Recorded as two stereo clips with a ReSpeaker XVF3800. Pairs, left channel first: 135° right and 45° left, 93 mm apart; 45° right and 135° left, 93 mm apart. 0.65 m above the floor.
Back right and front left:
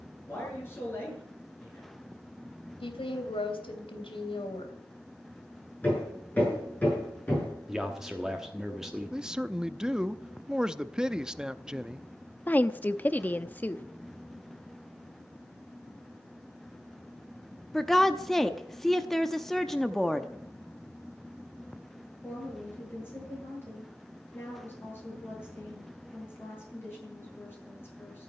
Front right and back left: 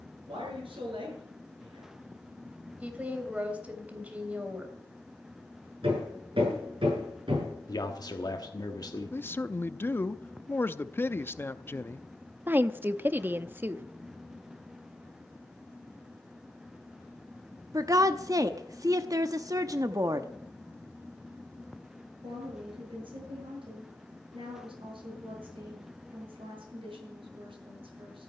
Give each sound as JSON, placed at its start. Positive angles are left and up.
{"t": 0.3, "sound": "a man speaking", "azimuth_deg": 160, "distance_m": 9.5}
{"t": 2.8, "sound": "a woman speaking", "azimuth_deg": -150, "distance_m": 3.0}
{"t": 5.8, "sound": "hammering", "azimuth_deg": 150, "distance_m": 8.0}
{"t": 7.7, "sound": "a man speaking", "azimuth_deg": -40, "distance_m": 1.4}
{"t": 9.1, "sound": "a man speaking", "azimuth_deg": -25, "distance_m": 0.5}
{"t": 12.5, "sound": "a woman speaking", "azimuth_deg": 175, "distance_m": 0.6}
{"t": 17.7, "sound": "a woman speaking", "azimuth_deg": 140, "distance_m": 0.8}
{"t": 22.2, "sound": "a woman speaking", "azimuth_deg": 155, "distance_m": 9.5}